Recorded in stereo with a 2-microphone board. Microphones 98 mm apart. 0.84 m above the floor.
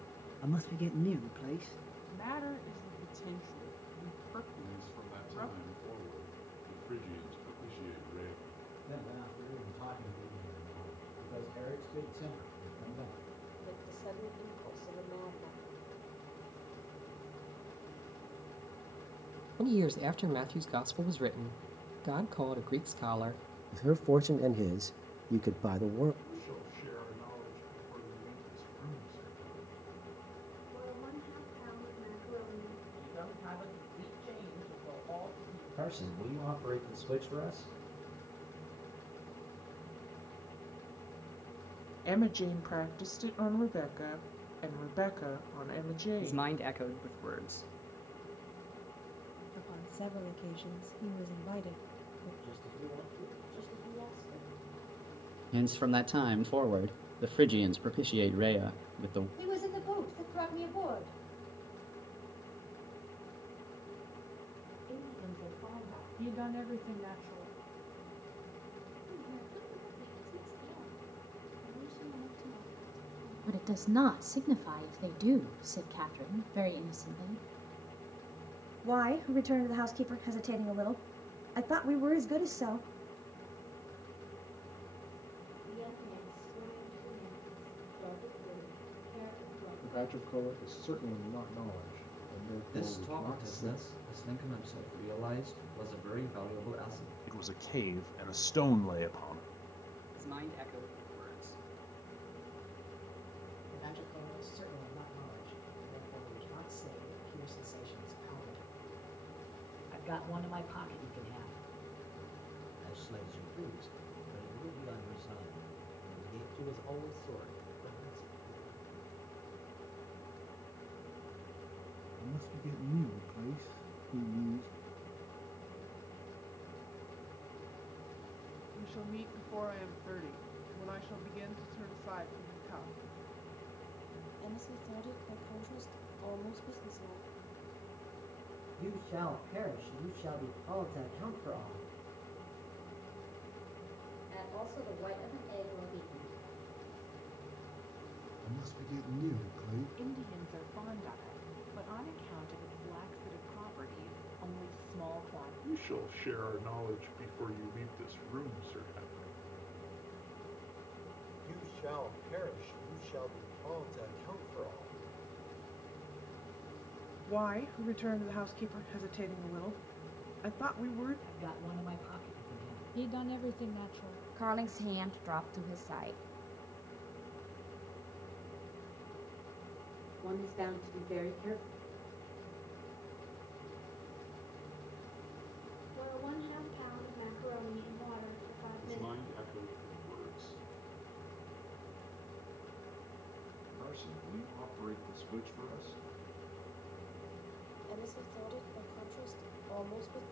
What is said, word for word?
I must be getting near the place. Matter is the potential to be perfect. Yes, from that time forward, the Phrygians propitiated Rhea. Then after he was talking to me, because Eric's good temper would come back. Like the sudden impulse of a madman. Twenty years after Matthew's Gospel was written, God called a Greek scholar. With her fortune and his, you could buy the world. We shall share our knowledge before the ancient supremacy. For one half pound of macaroni. You don't have a complete change of all. Carson, will you operate the switch for us? Emma Jane practiced it on Rebecca, and Rebecca on Emma Jane. His mind echoed with words. Upon several occasions, he was invited. Just as we want to, just as we asked him. Hence, from that time forward, the Phrygians propitiate Rhea with the... He was in the boat that brought me aboard. He had done everything natural. But it does not signify if they do, said Catherine, very innocently. Why? Returned the housekeeper, hesitating a little. I thought we were as good as so. The badge of color is certainly not knowledge, and therefore this talkativeness, as Lincoln himself realized, was a very valuable asset. It was a cave, and a stone lay upon it. His mind echoed with words. The badge of color is certainly not knowledge, and therefore we cannot say that pure sensation is palpable. I've got one in my pocket you can have. As slight as you please, but it will be on your side. And the gate to his old sword. I must be getting near the place, he mused. We shall meet before I am thirty, when I shall begin to turn aside from the cup. Emerson thought it by contrast almost businesslike. You shall perish, and you shall be called to account for all. And also the white of an egg well beaten. I must be getting near the place. Indians are fond of it, but on account of its laxative properties, only small quantities. We shall share our knowledge before you leave this room, Sir Henry. You shall perish, you shall be called to account for all. Why? Returned the housekeeper, hesitating a little. I thought we were... I've got one in my pocket you can have. He'd done everything natural. Carling's hand dropped to his side. One is bound to be very careful. Boil one half pound of macaroni in water for five minutes. His mind echoed with words. Carson, will you operate the switch for us? Emerson thought it, by contrast, almost with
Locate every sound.
0.4 s a man speaking: 25° left (ahead or behind), 0.5 m; by 1.8 s 15° left (ahead or behind), 1.5 m
2.1 s a woman speaking: 40° left (ahead or behind), 1.4 m
4.6 s a man speaking: 20° left (ahead or behind), 6.5 m
8.9 s a man speaking: 30° left (ahead or behind), 9.5 m
13.7 s a woman speaking: 55° left (ahead or behind), 3 m
19.6 s a man speaking: 55° right (ahead or behind), 0.8 m
23.7 s a man speaking: 35° right (ahead or behind), 0.6 m
26.2 s a man speaking: 35° left (ahead or behind), 4 m
30.7 s a woman speaking: 30° left (ahead or behind), 9.5 m
32.8 s a woman speaking: 15° left (ahead or behind), 5 m
35.8 s a man speaking: 30° right (ahead or behind), 4 m
42.0 s a woman speaking: 40° left (ahead or behind), 1.2 m
46.2 s a man speaking: 20° left (ahead or behind), 0.8 m
49.5 s a woman speaking: 60° left (ahead or behind), 1.1 m
52.4 s a man speaking: centre (ahead or behind), 5 m
55.5 s a man speaking: 60° right (ahead or behind), 0.9 m
59.4 s a woman speaking: 35° left (ahead or behind), 5 m
64.9 s a woman speaking: 25° left (ahead or behind), 8.5 m
66.2 s a woman speaking: 25° right (ahead or behind), 6 m
69.1 s a woman speaking: 35° right (ahead or behind), 6 m
73.5 s a woman speaking: 35° right (ahead or behind), 1.1 m
78.8 s a woman speaking: 35° right (ahead or behind), 1.4 m
85.7 s a woman speaking: 70° left (ahead or behind), 9.5 m
89.8 s a man speaking: 55° left (ahead or behind), 1.3 m
92.7 s a man speaking: 15° left (ahead or behind), 8.5 m
97.3 s a man speaking: 35° left (ahead or behind), 0.6 m
100.1 s a man speaking: 20° right (ahead or behind), 2 m
103.7 s a man speaking: 50° left (ahead or behind), 5 m
109.9 s a man speaking: 15° left (ahead or behind), 4 m
112.8 s a man speaking: 5° right (ahead or behind), 6 m
116.5 s a man speaking: 65° left (ahead or behind), 2.5 m
122.2 s a man speaking: 20° right (ahead or behind), 0.7 m
128.8 s a woman speaking: centre (ahead or behind), 1.2 m
134.4 s a woman speaking: 75° left (ahead or behind), 1.7 m
138.8 s a man speaking: 20° right (ahead or behind), 4.5 m
144.3 s a woman speaking: 30° left (ahead or behind), 3.5 m
148.4 s a man speaking: 40° right (ahead or behind), 1.7 m
150.0 s a woman speaking: 15° right (ahead or behind), 1.5 m
155.6 s a man speaking: 20° right (ahead or behind), 2.0 m
161.4 s a man speaking: 10° left (ahead or behind), 3 m
167.3 s a woman speaking: 15° left (ahead or behind), 1.4 m
171.2 s a man speaking: 10° right (ahead or behind), 5.5 m
172.9 s a woman speaking: 60° left (ahead or behind), 0.8 m
174.4 s a woman speaking: 35° right (ahead or behind), 0.7 m
180.2 s a woman speaking: 20° right (ahead or behind), 2.5 m
185.9 s a woman speaking: 75° left (ahead or behind), 7.5 m
188.8 s a man speaking: 5° left (ahead or behind), 8 m
193.8 s a man speaking: 20° right (ahead or behind), 7 m
197.9 s a woman speaking: 65° left (ahead or behind), 3.5 m